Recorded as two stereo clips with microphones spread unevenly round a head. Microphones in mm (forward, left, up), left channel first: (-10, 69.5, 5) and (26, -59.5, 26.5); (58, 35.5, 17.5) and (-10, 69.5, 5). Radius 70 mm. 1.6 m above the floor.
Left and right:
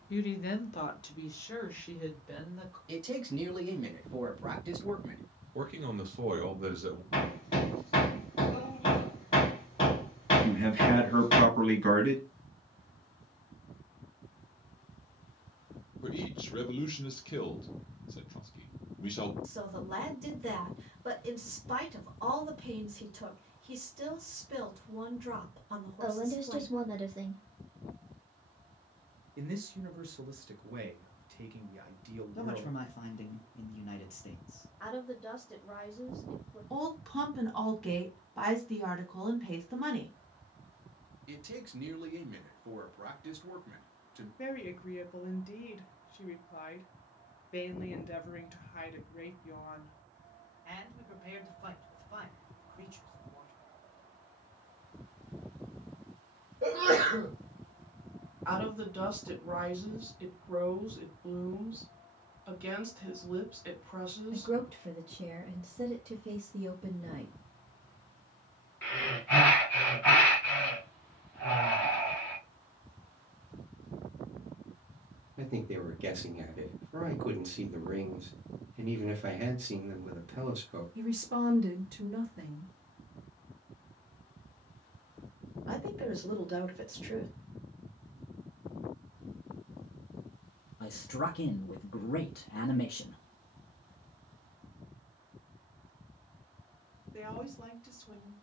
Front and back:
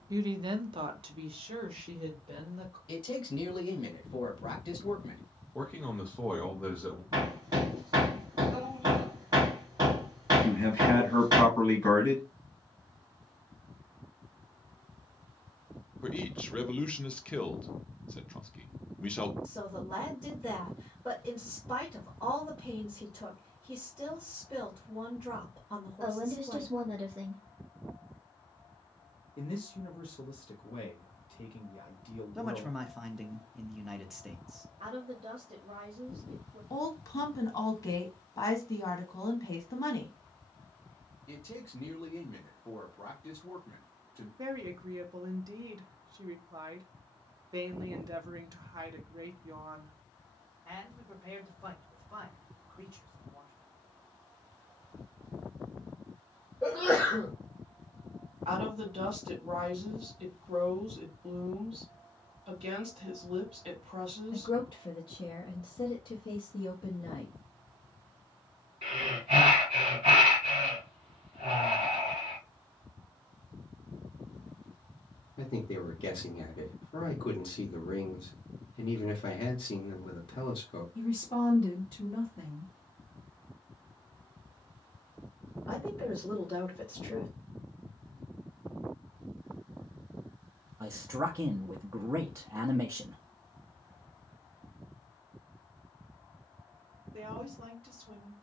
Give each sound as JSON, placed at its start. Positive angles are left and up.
{"t": 0.1, "sound": "a woman speaking", "azimuth_deg": 110, "distance_m": 0.5}
{"t": 2.9, "sound": "a man speaking", "azimuth_deg": -15, "distance_m": 1.3}
{"t": 5.5, "sound": "a man speaking", "azimuth_deg": -110, "distance_m": 0.9}
{"t": 7.1, "sound": "hammering", "azimuth_deg": 150, "distance_m": 1.3}
{"t": 10.4, "sound": "a man speaking", "azimuth_deg": -95, "distance_m": 1.8}
{"t": 16.0, "sound": "a man speaking", "azimuth_deg": 45, "distance_m": 0.6}
{"t": 19.4, "sound": "a woman speaking", "azimuth_deg": -115, "distance_m": 1.4}
{"t": 26.0, "sound": "a woman speaking", "azimuth_deg": -135, "distance_m": 0.5}
{"t": 29.4, "sound": "a man speaking", "azimuth_deg": -60, "distance_m": 0.7}
{"t": 32.4, "sound": "a man speaking", "azimuth_deg": 65, "distance_m": 0.6}
{"t": 34.8, "sound": "a woman speaking", "azimuth_deg": -170, "distance_m": 0.6}
{"t": 36.7, "sound": "a woman speaking", "azimuth_deg": 15, "distance_m": 1.1}
{"t": 41.3, "sound": "a man speaking", "azimuth_deg": -100, "distance_m": 1.1}
{"t": 44.4, "sound": "a woman speaking", "azimuth_deg": 130, "distance_m": 0.6}
{"t": 50.6, "sound": "a man speaking", "azimuth_deg": -100, "distance_m": 1.6}
{"t": 56.6, "sound": "a sneeze", "azimuth_deg": -115, "distance_m": 1.4}
{"t": 58.5, "sound": "a woman speaking", "azimuth_deg": -150, "distance_m": 1.5}
{"t": 64.3, "sound": "a woman speaking", "azimuth_deg": -30, "distance_m": 0.8}
{"t": 68.8, "sound": "breathing", "azimuth_deg": -170, "distance_m": 1.5}
{"t": 75.4, "sound": "a man speaking", "azimuth_deg": -30, "distance_m": 1.0}
{"t": 81.0, "sound": "a woman speaking", "azimuth_deg": -80, "distance_m": 1.5}
{"t": 85.7, "sound": "a woman speaking", "azimuth_deg": -100, "distance_m": 1.6}
{"t": 90.8, "sound": "a man speaking", "azimuth_deg": 95, "distance_m": 0.5}
{"t": 97.1, "sound": "a woman speaking", "azimuth_deg": -155, "distance_m": 1.3}